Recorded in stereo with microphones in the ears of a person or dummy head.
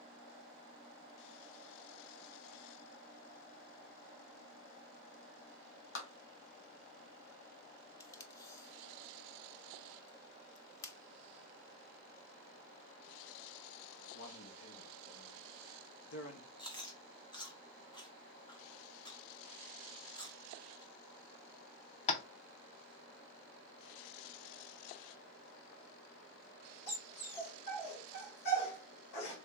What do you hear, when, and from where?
6.0 s a clap: 60° left (ahead or behind), 1.5 m
8.0 s tape being pulled: 20° left (ahead or behind), 0.6 m
14.1 s a man speaking: 80° left, 1.0 m
16.6 s chewing: 20° left (ahead or behind), 0.9 m
22.1 s tapping: 35° left (ahead or behind), 0.7 m
26.9 s a dog barking: 60° left (ahead or behind), 2.5 m